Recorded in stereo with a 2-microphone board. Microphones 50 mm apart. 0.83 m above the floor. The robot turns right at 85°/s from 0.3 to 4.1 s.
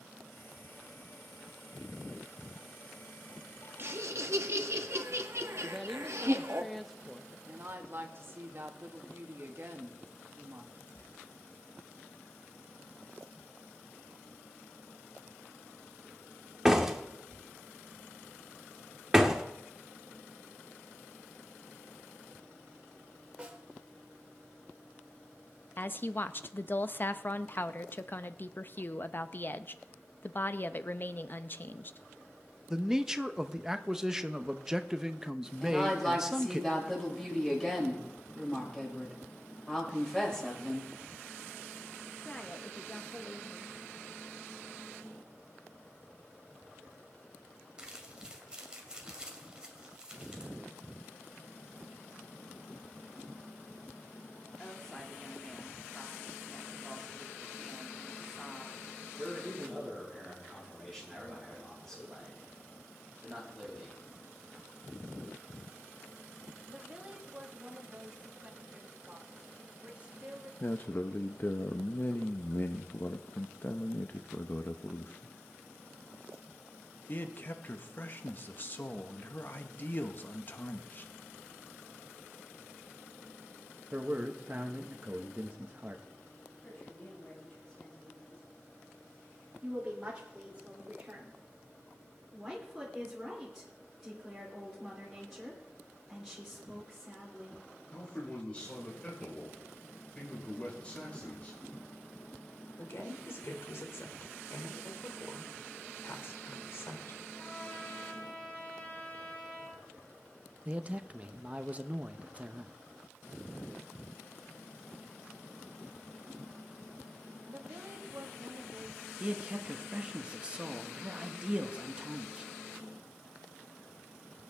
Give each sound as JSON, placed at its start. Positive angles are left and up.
{"t": 3.8, "sound": "laughter", "side_deg": -45, "distance_m": 1.2}
{"t": 5.6, "sound": "a woman speaking", "side_deg": 0, "distance_m": 0.7}
{"t": 7.5, "sound": "a woman speaking", "side_deg": -50, "distance_m": 1.5}
{"t": 10.9, "sound": "tearing paper", "side_deg": 65, "distance_m": 3.0}
{"t": 16.6, "sound": "a door slam", "side_deg": -10, "distance_m": 1.2}
{"t": 23.4, "sound": "a snare drum", "side_deg": -25, "distance_m": 1.6}
{"t": 25.8, "sound": "a woman speaking", "side_deg": 40, "distance_m": 0.5}
{"t": 32.7, "sound": "a man speaking", "side_deg": -10, "distance_m": 0.6}
{"t": 35.6, "sound": "a woman speaking", "side_deg": 10, "distance_m": 4.5}
{"t": 42.2, "sound": "a woman speaking", "side_deg": 20, "distance_m": 1.0}
{"t": 47.8, "sound": "crumpling", "side_deg": -20, "distance_m": 2.0}
{"t": 54.6, "sound": "a woman speaking", "side_deg": 10, "distance_m": 2.0}
{"t": 59.2, "sound": "a man speaking", "side_deg": 5, "distance_m": 7.5}
{"t": 61.1, "sound": "a man speaking", "side_deg": -10, "distance_m": 5.5}
{"t": 66.7, "sound": "a woman speaking", "side_deg": -25, "distance_m": 1.5}
{"t": 70.6, "sound": "a man speaking", "side_deg": 40, "distance_m": 0.7}
{"t": 77.1, "sound": "a man speaking", "side_deg": 40, "distance_m": 1.0}
{"t": 83.9, "sound": "a man speaking", "side_deg": -30, "distance_m": 1.2}
{"t": 86.6, "sound": "a woman speaking", "side_deg": 15, "distance_m": 6.0}
{"t": 89.6, "sound": "a woman speaking", "side_deg": -25, "distance_m": 2.5}
{"t": 92.3, "sound": "a woman speaking", "side_deg": 0, "distance_m": 3.0}
{"t": 97.9, "sound": "a man speaking", "side_deg": 30, "distance_m": 4.0}
{"t": 102.8, "sound": "a woman speaking", "side_deg": 55, "distance_m": 2.5}
{"t": 107.4, "sound": "a trumpet", "side_deg": 30, "distance_m": 5.0}
{"t": 110.7, "sound": "a man speaking", "side_deg": -25, "distance_m": 0.6}
{"t": 117.5, "sound": "a woman speaking", "side_deg": -60, "distance_m": 1.4}
{"t": 119.2, "sound": "a man speaking", "side_deg": -25, "distance_m": 1.3}